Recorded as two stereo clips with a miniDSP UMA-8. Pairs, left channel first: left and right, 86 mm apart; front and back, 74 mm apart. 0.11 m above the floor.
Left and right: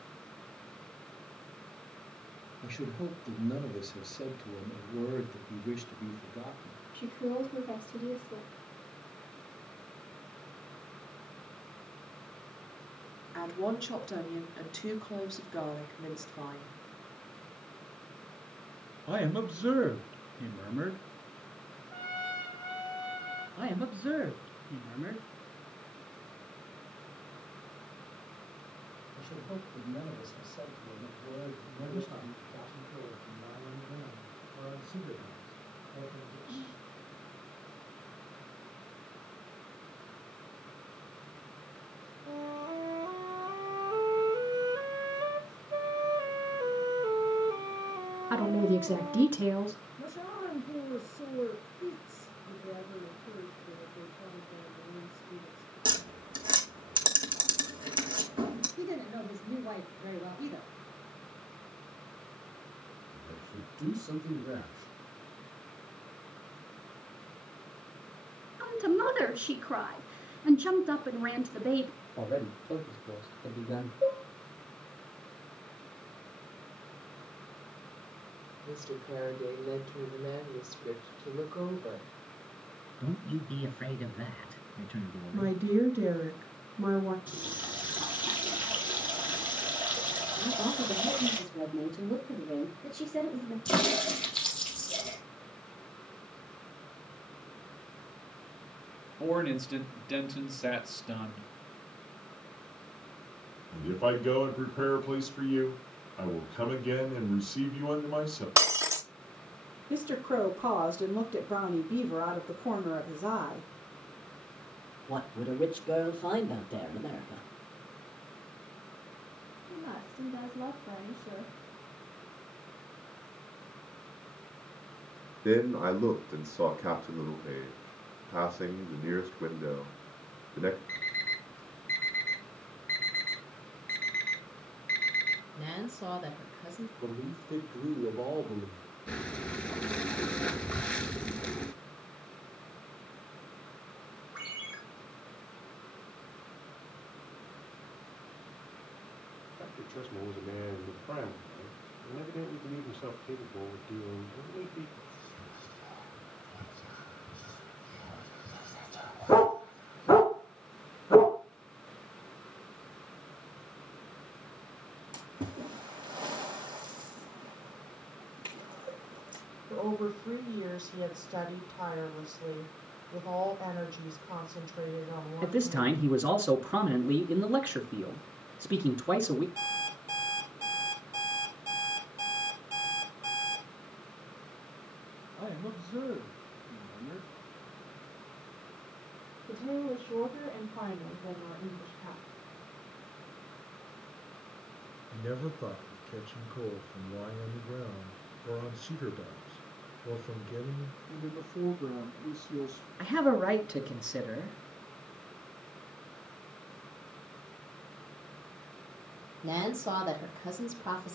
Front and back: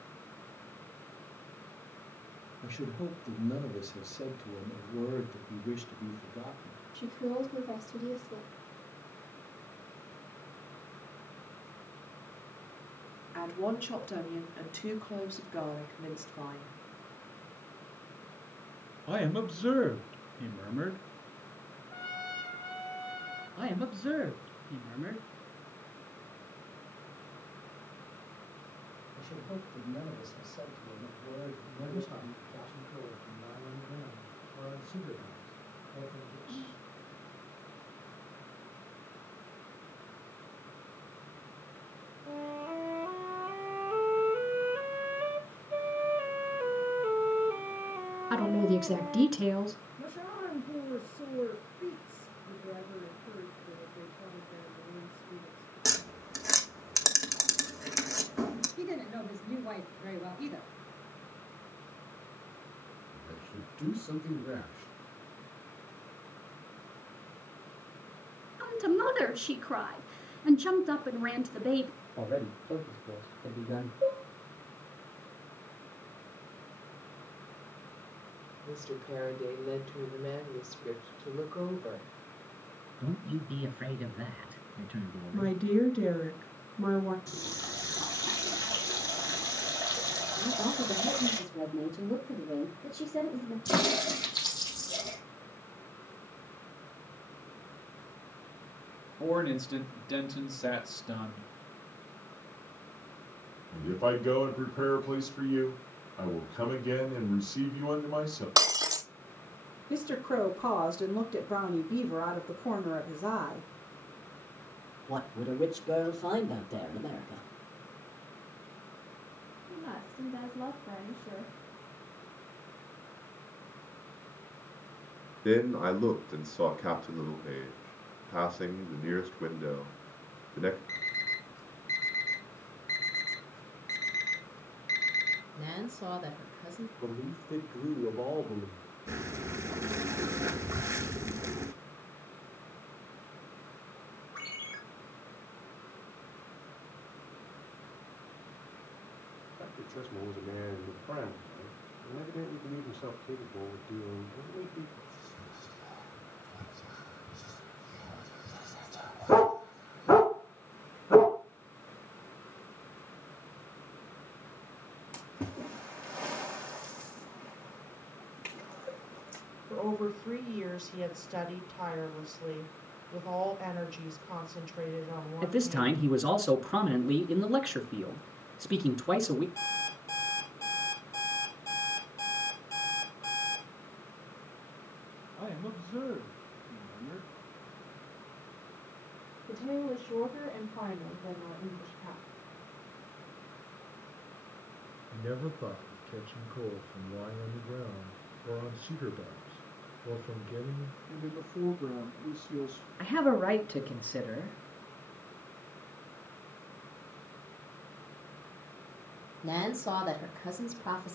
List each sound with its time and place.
2.6 s a man speaking: 5° left, 1.7 m
6.9 s a woman speaking: 20° left, 2 m
13.3 s a woman speaking: 15° left, 1.6 m
19.1 s a man speaking: 60° right, 1.2 m
21.9 s a trumpet: 15° left, 4.5 m
23.6 s a man speaking: 125° right, 1.1 m
29.1 s a man speaking: straight ahead, 5 m
31.7 s a man speaking: 75° right, 3.5 m
36.5 s whispering: 45° right, 1.2 m
42.3 s a flute: 115° right, 0.5 m
48.3 s a woman speaking: 95° right, 1.2 m
50.0 s a woman speaking: 60° left, 2 m
55.9 s tapping: 90° right, 1.2 m
58.8 s a woman speaking: 85° right, 2 m
63.1 s a man speaking: 95° right, 2.5 m
68.6 s a woman speaking: 120° right, 1.1 m
72.2 s a man speaking: 45° left, 3.5 m
74.0 s dishes clattering: 155° right, 1.3 m
78.7 s a woman speaking: 65° right, 3.5 m
83.0 s a man speaking: 145° left, 1.4 m
85.3 s a woman speaking: 60° right, 1.5 m
87.3 s a running tap: 25° right, 2 m
90.4 s a woman speaking: 5° left, 2.5 m
93.7 s a crack: 10° left, 3.5 m
99.2 s a man speaking: 5° left, 1.9 m
103.7 s a man speaking: straight ahead, 4 m
108.6 s breaking glass: 145° right, 0.9 m
109.9 s a woman speaking: 30° right, 3 m
115.1 s a man speaking: 20° left, 3 m
119.7 s a woman speaking: 60° right, 2.5 m
125.5 s a man speaking: 75° right, 1.3 m
130.9 s an alarm clock: 30° left, 0.9 m
135.6 s a woman speaking: 170° right, 1.3 m
137.0 s a man speaking: 45° right, 3.5 m
139.1 s breathing: 160° left, 0.6 m
144.3 s a ringtone: 15° right, 3 m
149.6 s a man speaking: 10° left, 3 m
155.0 s whispering: 20° left, 4.5 m
159.3 s a dog barking: 40° left, 3.5 m
165.1 s a splash: 75° right, 2 m
169.7 s a woman speaking: 85° right, 2.5 m
175.4 s a man speaking: 95° right, 1.2 m
179.6 s an alarm clock: 40° right, 1.9 m
185.4 s a man speaking: 60° right, 2.5 m
189.5 s a woman speaking: 5° right, 4.5 m
195.1 s a man speaking: 170° left, 1.1 m
201.1 s a woman speaking: 65° right, 1.8 m
203.0 s a man speaking: 30° right, 1.5 m
209.4 s a woman speaking: 35° right, 3.5 m